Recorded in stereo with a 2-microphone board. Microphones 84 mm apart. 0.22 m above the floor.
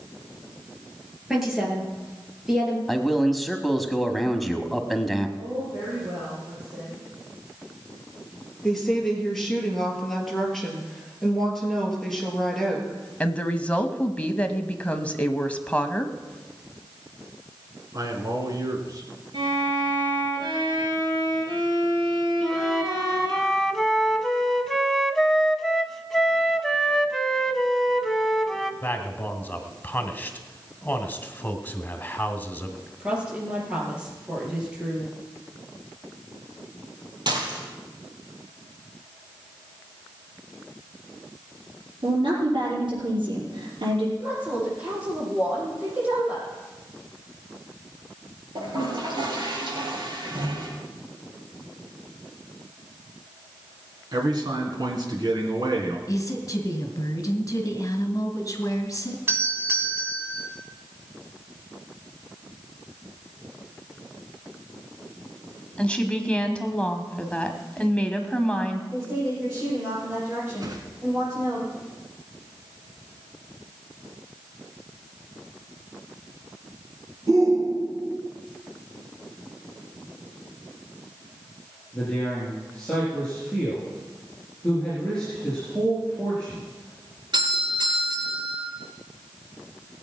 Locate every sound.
1.3 s a woman speaking: 5° right (ahead or behind), 5 m
2.9 s a man speaking: centre (ahead or behind), 1.3 m
5.4 s a woman speaking: 10° right (ahead or behind), 8.5 m
8.6 s a woman speaking: 5° left (ahead or behind), 3.5 m
13.2 s a woman speaking: 15° left (ahead or behind), 1.0 m
17.9 s a man speaking: 40° right (ahead or behind), 2.5 m
19.3 s a violin: 70° right (ahead or behind), 3 m
22.4 s a flute: 5° left (ahead or behind), 0.7 m
28.8 s a man speaking: 20° left (ahead or behind), 1.4 m
33.0 s a woman speaking: 15° right (ahead or behind), 5.5 m
37.3 s dishes clattering: 60° right (ahead or behind), 4 m
42.0 s a woman speaking: 75° right (ahead or behind), 5 m
44.2 s a woman speaking: 20° right (ahead or behind), 7 m
48.5 s a toilet flushing: 60° right (ahead or behind), 5 m
54.1 s a man speaking: 60° right (ahead or behind), 3 m
56.1 s a woman speaking: 40° left (ahead or behind), 3 m
59.3 s a doorbell: 30° right (ahead or behind), 2 m
65.8 s a woman speaking: 15° left (ahead or behind), 1.4 m
68.9 s a woman speaking: 25° right (ahead or behind), 6.5 m
70.6 s a whoosh: 45° right (ahead or behind), 3 m
77.3 s a shout: 50° right (ahead or behind), 2.5 m
81.9 s a man speaking: 10° left (ahead or behind), 4.5 m
87.3 s a doorbell: 65° right (ahead or behind), 5.5 m